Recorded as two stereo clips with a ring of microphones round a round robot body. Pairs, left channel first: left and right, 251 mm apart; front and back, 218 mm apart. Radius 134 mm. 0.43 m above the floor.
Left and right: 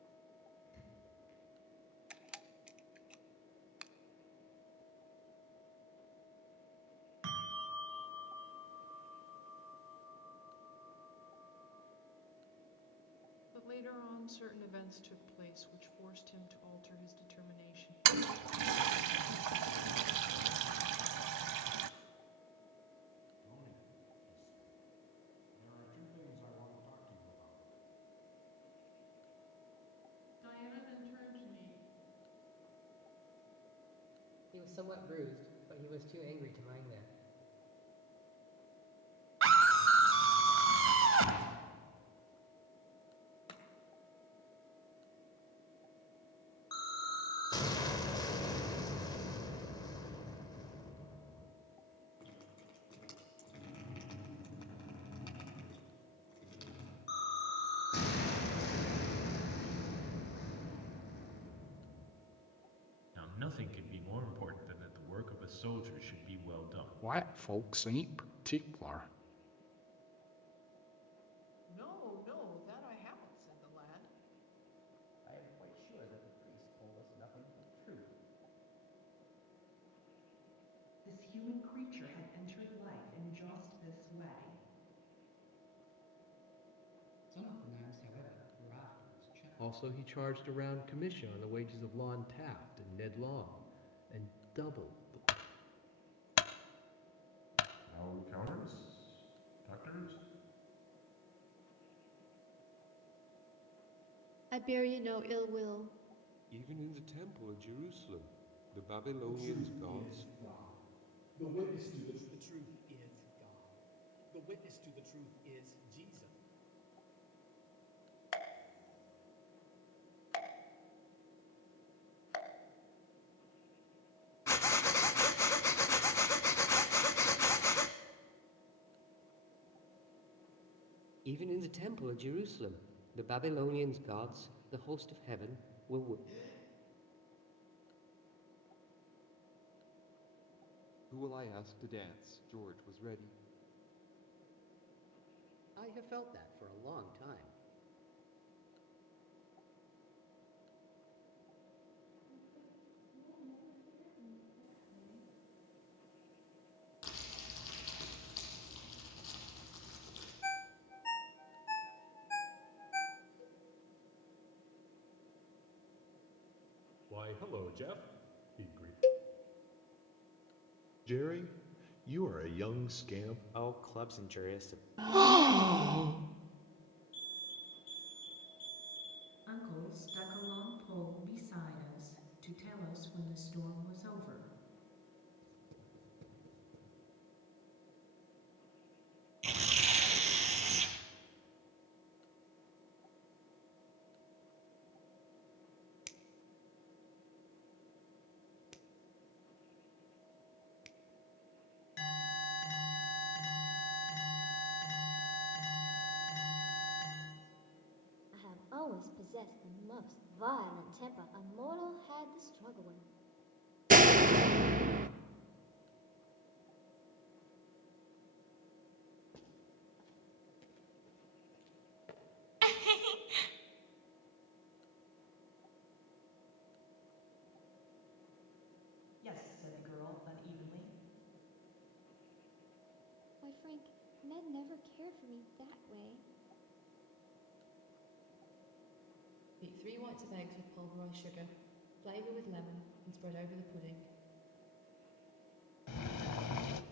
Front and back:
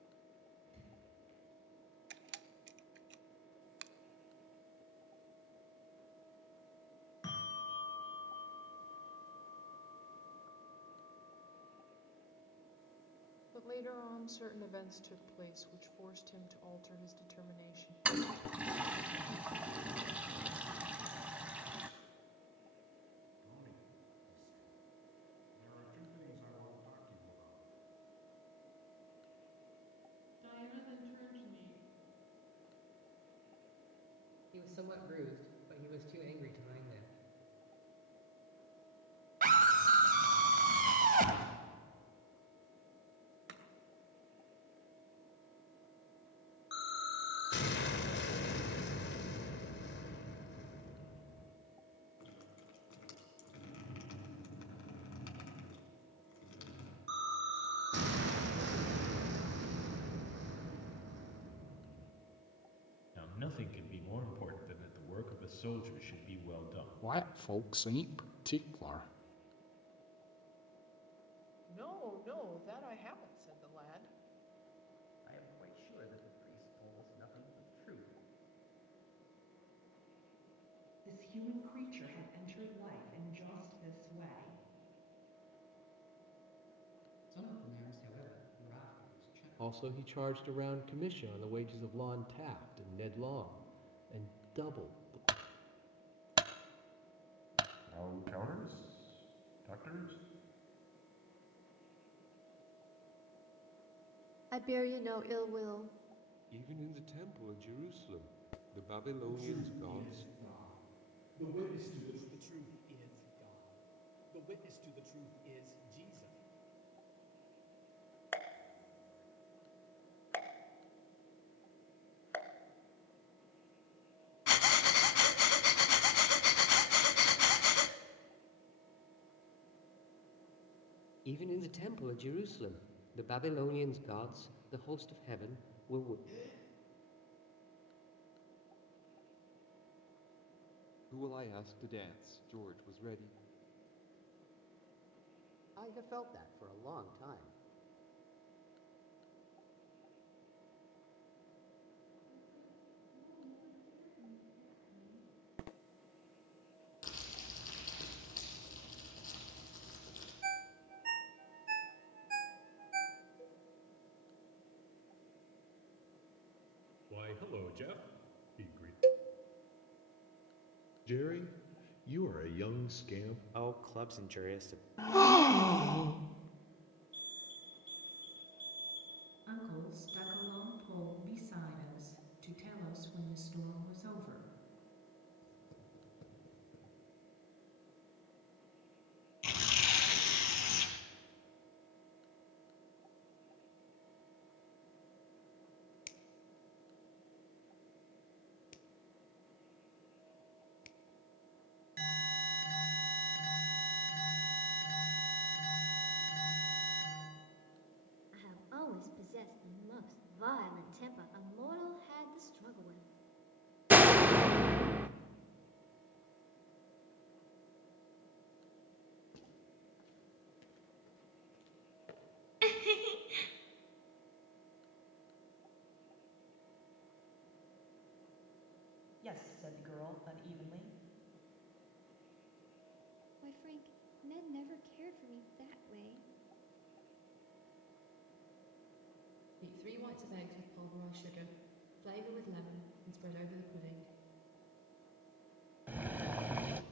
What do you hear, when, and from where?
0.7 s a squeak: 115° left, 9.5 m
2.1 s a camera shutter: 175° right, 0.6 m
7.2 s a bell: 75° right, 2.5 m
13.5 s a woman speaking: 70° left, 1.7 m
18.1 s a toilet flushing: 95° right, 0.8 m
23.4 s a man speaking: 155° left, 4 m
30.4 s a woman speaking: 120° left, 7 m
34.5 s a man speaking: 160° right, 2 m
39.4 s a scream: 125° right, 2.5 m
43.5 s chopping: 160° left, 2.5 m
46.7 s an explosion: 20° left, 2 m
52.2 s dripping: 15° left, 4.5 m
57.1 s an explosion: 140° left, 4.5 m
63.1 s a man speaking: 55° right, 2.5 m
67.0 s a man speaking: 10° left, 0.8 m
71.7 s a woman speaking: 95° left, 2.5 m
75.2 s a man speaking: 20° left, 2.5 m
81.0 s a woman speaking: 130° left, 8 m
87.3 s a man speaking: 30° left, 8 m
89.6 s a man speaking: 125° left, 1.2 m
95.3 s a clunk: 110° left, 0.7 m
97.9 s a man speaking: 100° left, 2.5 m
104.5 s a woman speaking: 115° right, 1.0 m
106.5 s a man speaking: 140° right, 1.1 m
109.2 s a man speaking: 145° left, 9.5 m
112.3 s a man speaking: 135° right, 2 m
118.3 s a pop: 80° left, 1.2 m
124.5 s breathing: 10° left, 0.6 m
131.2 s a man speaking: 40° right, 1.2 m
136.3 s a gasp: 55° left, 8.5 m
141.1 s a woman speaking: 40° left, 0.8 m
145.8 s a man speaking: 115° right, 1.1 m
152.3 s a woman speaking: 155° left, 6 m
157.0 s crumpling: 50° left, 6.5 m
160.4 s a ringtone: 165° left, 0.5 m
163.4 s a cowbell: 80° left, 2.5 m
167.1 s a man speaking: 160° right, 1.8 m
169.0 s a cowbell: 145° left, 0.6 m
171.1 s a man speaking: straight ahead, 1.0 m
173.5 s a man speaking: 145° left, 1.2 m
175.0 s a gasp: 50° right, 0.9 m
177.1 s an alarm: 110° left, 9 m
179.5 s a woman speaking: 135° left, 5.5 m
185.4 s writing: 40° right, 4 m
189.4 s tearing paper: 25° right, 2.5 m
196.1 s a finger snap: 5° right, 0.9 m
202.0 s an alarm: 135° left, 9 m
208.3 s a woman speaking: 160° right, 1.8 m
213.9 s a door slam: 105° right, 0.7 m
219.3 s footsteps: 5° left, 5.5 m; by 222.2 s 40° left, 4.5 m
222.6 s a giggle: 120° right, 0.7 m
229.2 s a man speaking: 95° left, 3.5 m
233.4 s a woman speaking: 155° right, 1.2 m
239.6 s a woman speaking: 150° right, 2.5 m
245.9 s boiling: 100° left, 1.2 m